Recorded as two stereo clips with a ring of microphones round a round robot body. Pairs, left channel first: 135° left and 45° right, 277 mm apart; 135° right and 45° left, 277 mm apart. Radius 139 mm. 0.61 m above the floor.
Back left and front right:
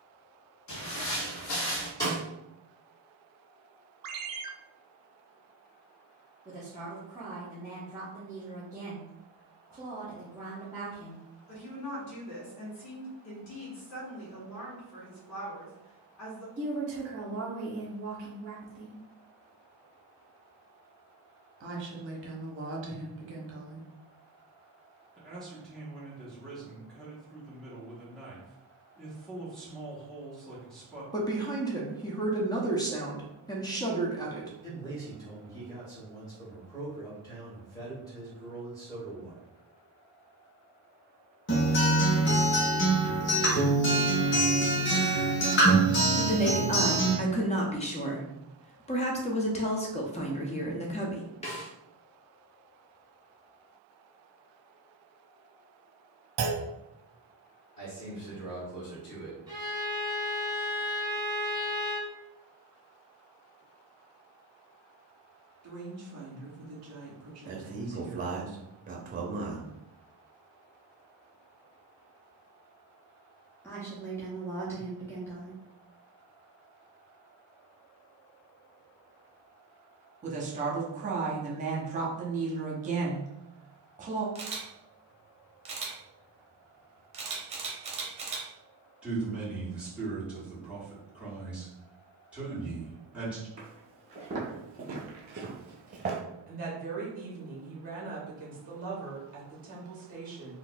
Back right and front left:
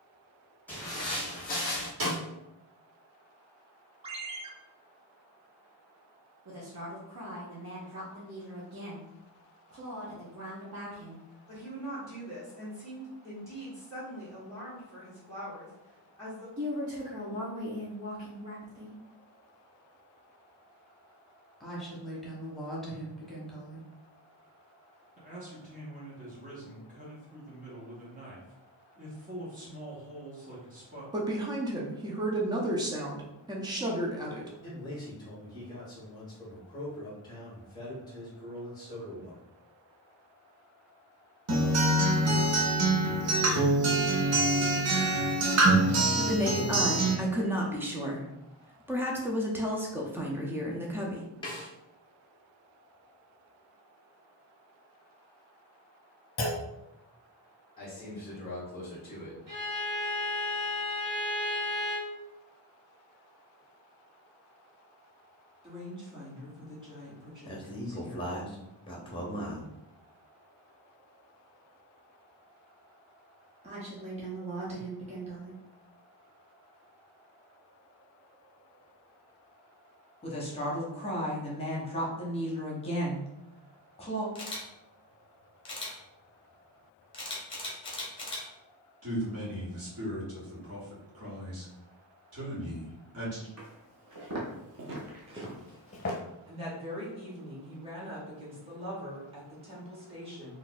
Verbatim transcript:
With a startled cry, the man dropped the needler again, clawed at the ground about him. But he would not do this, and seemed indeed suddenly alarmed for his flowers, as the he overtook her a long way in, walking rapidly. I should lay down the law to him again, darling. And ascertain when it has risen, cut it through the middle with a knife, if full of small holes like a spot. But behind him he heard another sound, and shuddered at it. Then Lacey told me he got some once from a broker uptown and fed him to his girl in soda water. With the naked eye, I could not be sure. Perhaps there was a telescope finder here in the cubby. I seemed to draw closer to it. The rangefinder for the giant projector. As the eagle flies, about twelve miles. I should lay down the law to him again, darling. With a startled cry, the man dropped the needler again. Clop. To the many, the spirit of the prophet cries, turn ye, and... And that very evening he ran up against the lover at the temple station.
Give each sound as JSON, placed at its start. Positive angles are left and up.
{"t": 0.7, "sound": "footsteps", "azimuth_deg": 140, "distance_m": 1.2}
{"t": 2.0, "sound": "a snare drum", "azimuth_deg": 60, "distance_m": 1.6}
{"t": 4.0, "sound": "a ringtone", "azimuth_deg": -25, "distance_m": 0.6}
{"t": 6.5, "sound": "a woman speaking", "azimuth_deg": 30, "distance_m": 0.9}
{"t": 11.5, "sound": "a woman speaking", "azimuth_deg": 145, "distance_m": 1.5}
{"t": 16.6, "sound": "a woman speaking", "azimuth_deg": -15, "distance_m": 1.2}
{"t": 21.6, "sound": "a woman speaking", "azimuth_deg": -45, "distance_m": 1.0}
{"t": 25.2, "sound": "a man speaking", "azimuth_deg": 50, "distance_m": 1.2}
{"t": 31.1, "sound": "a woman speaking", "azimuth_deg": 90, "distance_m": 0.5}
{"t": 34.6, "sound": "a man speaking", "azimuth_deg": -175, "distance_m": 1.2}
{"t": 41.5, "sound": "a guitar", "azimuth_deg": 80, "distance_m": 0.8}
{"t": 46.2, "sound": "a woman speaking", "azimuth_deg": 115, "distance_m": 0.5}
{"t": 51.4, "sound": "a snare drum", "azimuth_deg": 170, "distance_m": 0.9}
{"t": 56.4, "sound": "a clunk", "azimuth_deg": -80, "distance_m": 0.6}
{"t": 57.8, "sound": "a man speaking", "azimuth_deg": 155, "distance_m": 1.4}
{"t": 59.5, "sound": "a violin", "azimuth_deg": 30, "distance_m": 1.8}
{"t": 65.6, "sound": "a woman speaking", "azimuth_deg": -25, "distance_m": 1.9}
{"t": 67.5, "sound": "a man speaking", "azimuth_deg": -75, "distance_m": 0.7}
{"t": 73.6, "sound": "a woman speaking", "azimuth_deg": 65, "distance_m": 0.7}
{"t": 80.2, "sound": "a woman speaking", "azimuth_deg": -85, "distance_m": 0.9}
{"t": 84.3, "sound": "a camera shutter", "azimuth_deg": -85, "distance_m": 0.8}
{"t": 89.0, "sound": "a man speaking", "azimuth_deg": 40, "distance_m": 1.7}
{"t": 93.6, "sound": "footsteps", "azimuth_deg": 25, "distance_m": 1.8}
{"t": 96.5, "sound": "a woman speaking", "azimuth_deg": -10, "distance_m": 1.3}